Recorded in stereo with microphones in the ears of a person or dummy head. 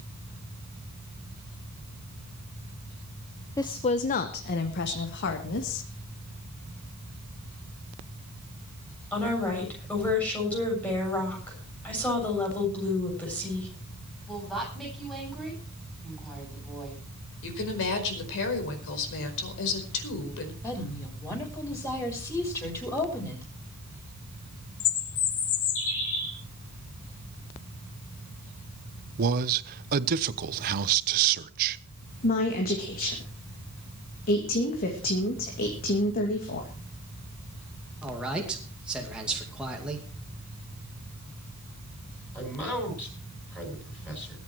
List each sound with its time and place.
3.6 s a woman speaking: 15° left (ahead or behind), 0.7 m; by 5.9 s 70° left (ahead or behind), 2 m
9.1 s a woman speaking: 10° left (ahead or behind), 7.5 m
14.3 s a woman speaking: centre (ahead or behind), 8 m
17.4 s a woman speaking: 75° left (ahead or behind), 5 m
20.6 s a woman speaking: 15° left (ahead or behind), 7 m
24.8 s a bird: 75° left (ahead or behind), 4 m
29.2 s a man speaking: 50° right (ahead or behind), 1.0 m
32.2 s a woman speaking: 45° left (ahead or behind), 2.5 m
38.0 s a man speaking: 5° right (ahead or behind), 2.5 m
42.3 s a man speaking: 10° left (ahead or behind), 7 m